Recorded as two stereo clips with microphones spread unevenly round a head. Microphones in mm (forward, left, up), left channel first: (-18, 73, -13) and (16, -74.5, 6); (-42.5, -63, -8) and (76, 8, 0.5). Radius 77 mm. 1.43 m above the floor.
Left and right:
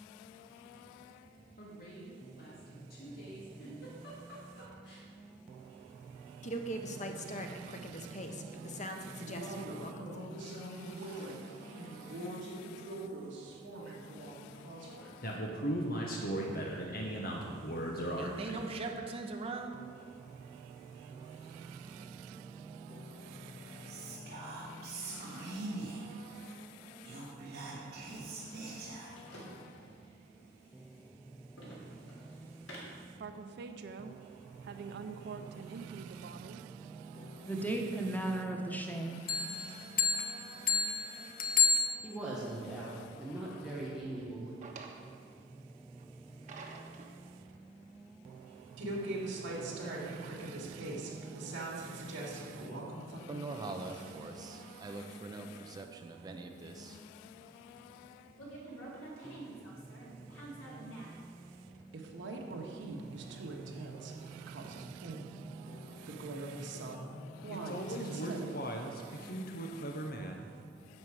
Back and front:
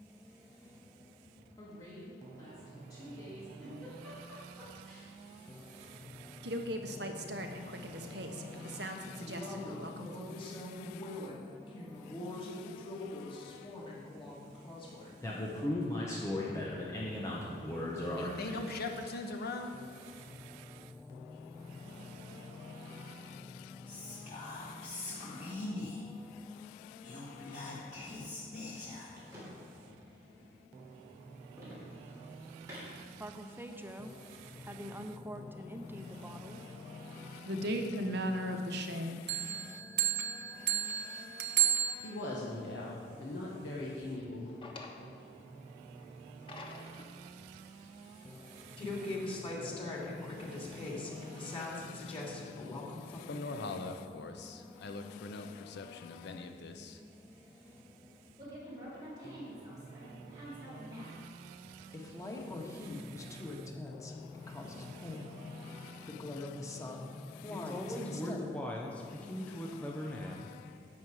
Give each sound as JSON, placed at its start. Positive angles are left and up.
{"t": 1.6, "sound": "a woman speaking", "azimuth_deg": 140, "distance_m": 1.7}
{"t": 3.6, "sound": "a giggle", "azimuth_deg": 125, "distance_m": 3.0}
{"t": 6.4, "sound": "a woman speaking", "azimuth_deg": 60, "distance_m": 1.0}
{"t": 9.2, "sound": "a woman speaking", "azimuth_deg": -95, "distance_m": 1.9}
{"t": 15.2, "sound": "a man speaking", "azimuth_deg": 140, "distance_m": 1.0}
{"t": 18.2, "sound": "a man speaking", "azimuth_deg": -135, "distance_m": 1.1}
{"t": 23.9, "sound": "whispering", "azimuth_deg": -110, "distance_m": 1.9}
{"t": 29.2, "sound": "a drawer", "azimuth_deg": 105, "distance_m": 3.0}
{"t": 33.2, "sound": "a woman speaking", "azimuth_deg": -45, "distance_m": 0.6}
{"t": 37.5, "sound": "a woman speaking", "azimuth_deg": 25, "distance_m": 1.0}
{"t": 39.3, "sound": "a bell", "azimuth_deg": 65, "distance_m": 0.7}
{"t": 42.0, "sound": "a woman speaking", "azimuth_deg": -165, "distance_m": 1.4}
{"t": 44.6, "sound": "a drawer", "azimuth_deg": -100, "distance_m": 1.2}
{"t": 48.8, "sound": "a woman speaking", "azimuth_deg": -95, "distance_m": 3.0}
{"t": 53.3, "sound": "a man speaking", "azimuth_deg": -145, "distance_m": 0.9}
{"t": 58.4, "sound": "a woman speaking", "azimuth_deg": 100, "distance_m": 3.0}
{"t": 61.9, "sound": "a woman speaking", "azimuth_deg": -80, "distance_m": 1.4}
{"t": 67.5, "sound": "a man speaking", "azimuth_deg": 130, "distance_m": 0.9}